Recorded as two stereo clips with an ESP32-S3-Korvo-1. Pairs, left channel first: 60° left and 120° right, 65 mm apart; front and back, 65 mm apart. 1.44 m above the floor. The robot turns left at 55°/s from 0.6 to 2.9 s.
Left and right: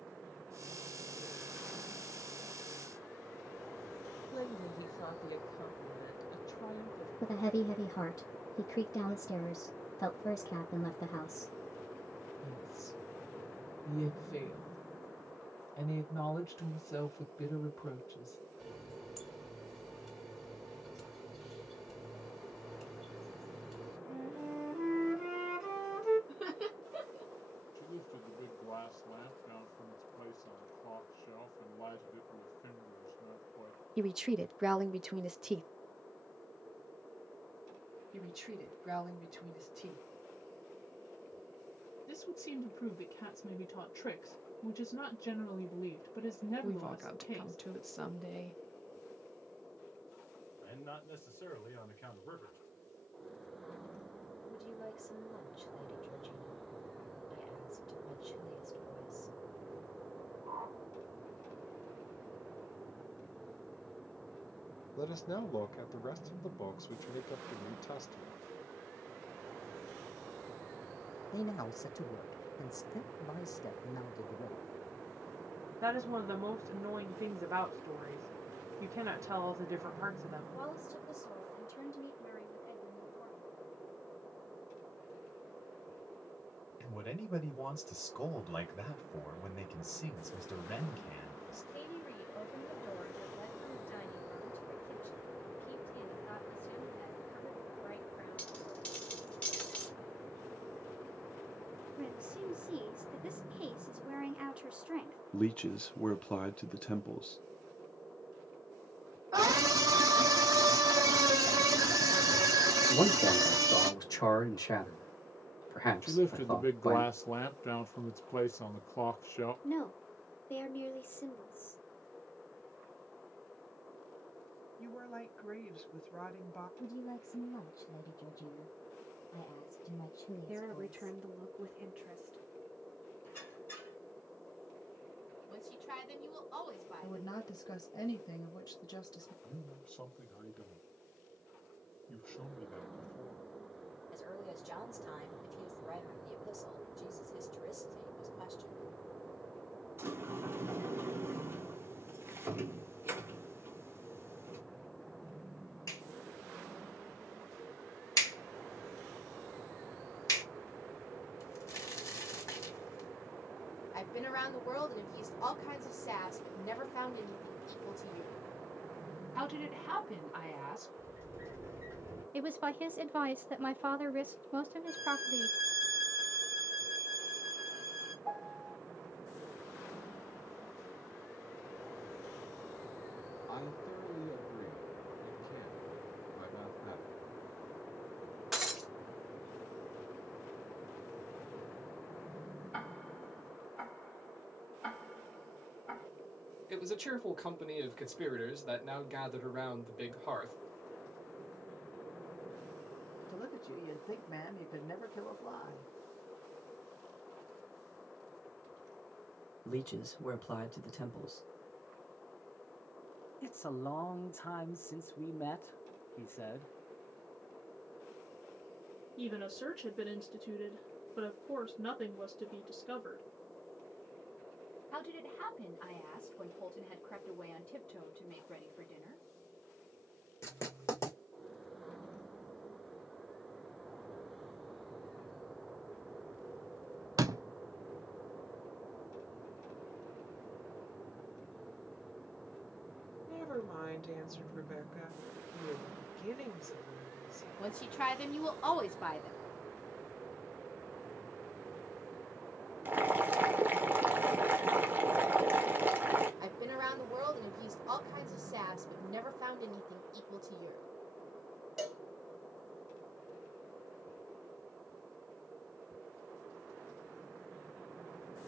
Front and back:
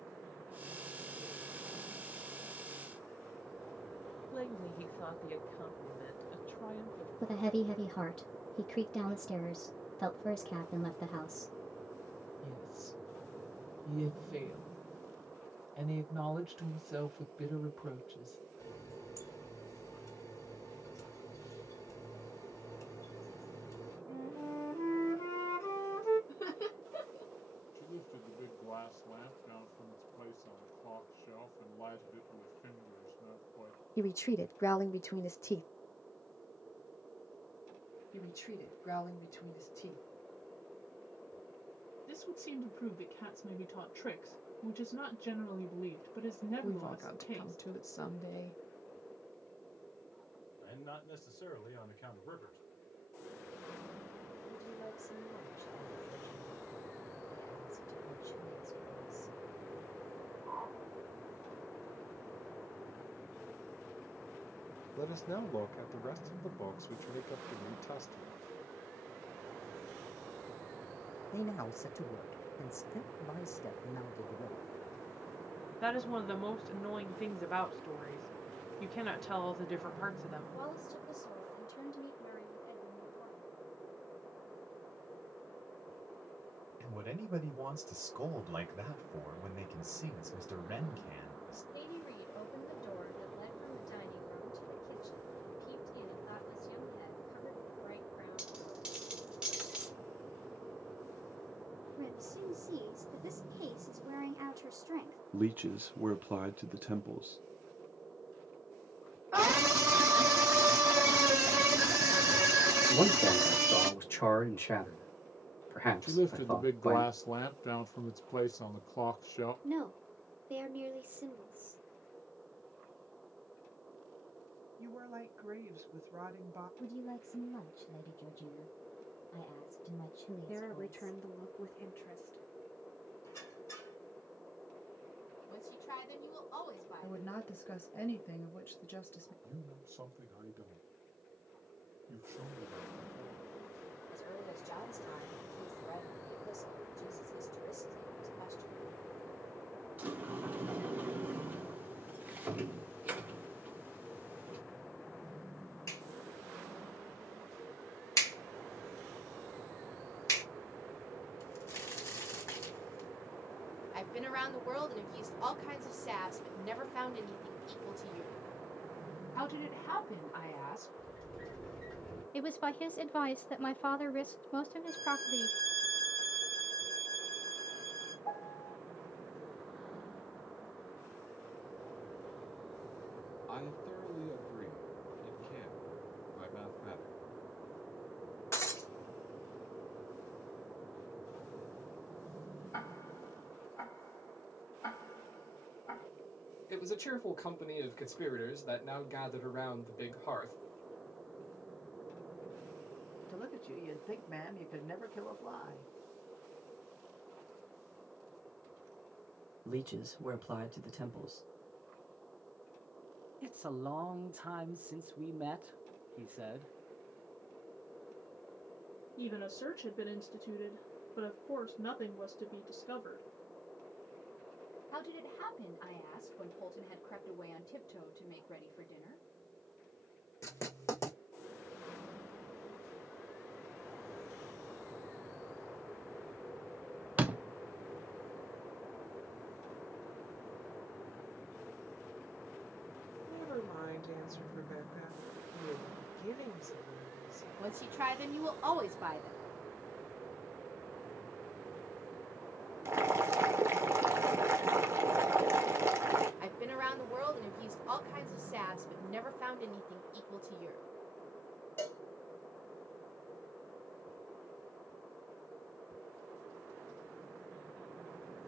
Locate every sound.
4.3 s a woman speaking: 60° left, 0.7 m
7.2 s a woman speaking: 75° left, 0.7 m
12.4 s a woman speaking: 95° left, 1.2 m
18.6 s a running tap: 30° right, 2 m
24.1 s a flute: 40° right, 2 m
26.3 s laughter: 40° right, 1.0 m
27.8 s a man speaking: 40° left, 1.2 m
34.0 s a woman speaking: 40° right, 0.5 m
38.1 s a woman speaking: 35° right, 2 m
42.1 s a woman speaking: 40° left, 1.6 m
46.6 s a woman speaking: 30° right, 0.8 m
50.6 s a man speaking: 10° left, 1.7 m
54.5 s a woman speaking: 30° right, 2 m
60.5 s a whoosh: 95° right, 1.2 m
65.0 s a man speaking: 40° left, 0.6 m
71.3 s a man speaking: 40° left, 0.5 m
75.8 s a woman speaking: 85° right, 1.0 m
80.5 s a woman speaking: 20° left, 1.9 m
86.8 s a man speaking: 115° left, 1.2 m
91.7 s a woman speaking: straight ahead, 1.5 m
98.4 s a dropped coin: 110° left, 1.2 m
102.0 s a woman speaking: 165° left, 0.5 m
105.3 s a man speaking: 130° left, 0.6 m
109.3 s a scream: 120° right, 0.5 m
112.9 s a man speaking: 50° left, 1.4 m
116.0 s a man speaking: 20° left, 0.7 m
119.6 s a woman speaking: 120° left, 1.0 m
124.8 s a woman speaking: 135° left, 1.0 m
126.8 s a woman speaking: 40° left, 0.7 m
130.5 s a woman speaking: 45° right, 1.1 m
133.2 s a squeak: 20° left, 2 m
135.5 s a woman speaking: 30° right, 2.5 m
137.0 s a woman speaking: 55° left, 1.4 m
139.4 s a man speaking: 130° left, 1.0 m
144.1 s a woman speaking: 30° right, 2 m
150.0 s a sliding door: 135° right, 0.6 m
155.9 s a clap: 35° left, 1.7 m
161.4 s a crack: 30° left, 2.5 m
163.9 s a woman speaking: 95° left, 1.1 m
169.3 s a woman speaking: 35° right, 2 m
171.0 s a sliding door: 75° right, 1.6 m
172.3 s a woman speaking: 65° right, 0.5 m
174.9 s a violin: 35° right, 2.5 m
178.2 s a piano: 30° right, 2 m
183.5 s a man speaking: 75° left, 1.3 m
188.5 s breaking glass: 35° right, 1.0 m
192.7 s ticking: 20° right, 1.8 m
196.7 s a man speaking: 35° right, 1.9 m
203.3 s a man speaking: 70° left, 1.3 m
209.7 s a man speaking: 110° left, 1.2 m
213.4 s a man speaking: 115° left, 0.6 m
219.2 s a woman speaking: 30° right, 1.6 m
224.9 s a woman speaking: 15° right, 1.6 m
230.4 s writing: 25° left, 2.0 m
237.2 s a door slam: 115° right, 0.5 m
243.3 s a woman speaking: 25° right, 2.0 m
247.6 s a woman speaking: 130° left, 0.6 m
252.8 s boiling: 165° right, 0.7 m
256.4 s a woman speaking: 115° right, 0.9 m
261.8 s a cowbell: 35° right, 1.8 m